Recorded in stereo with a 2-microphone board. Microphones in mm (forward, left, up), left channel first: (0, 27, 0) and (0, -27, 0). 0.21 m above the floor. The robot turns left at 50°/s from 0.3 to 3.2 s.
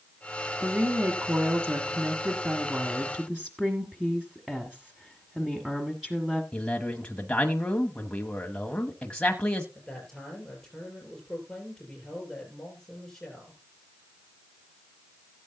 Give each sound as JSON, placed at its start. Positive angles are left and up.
{"t": 0.6, "sound": "a woman speaking", "azimuth_deg": -35, "distance_m": 1.5}
{"t": 6.5, "sound": "a man speaking", "side_deg": 20, "distance_m": 1.1}
{"t": 9.8, "sound": "a man speaking", "side_deg": 5, "distance_m": 4.5}